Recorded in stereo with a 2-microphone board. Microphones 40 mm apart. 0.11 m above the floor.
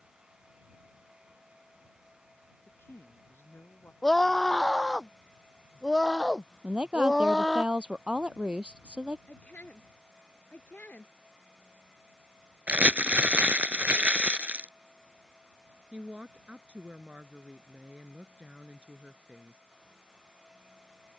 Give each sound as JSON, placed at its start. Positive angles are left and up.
{"t": 2.7, "sound": "a woman speaking", "side_deg": 70}
{"t": 4.0, "sound": "a scream", "side_deg": 5}
{"t": 6.6, "sound": "a woman speaking", "side_deg": -25}
{"t": 9.3, "sound": "a woman speaking", "side_deg": 45}
{"t": 12.7, "sound": "crumpling", "side_deg": -35}
{"t": 15.9, "sound": "a woman speaking", "side_deg": -30}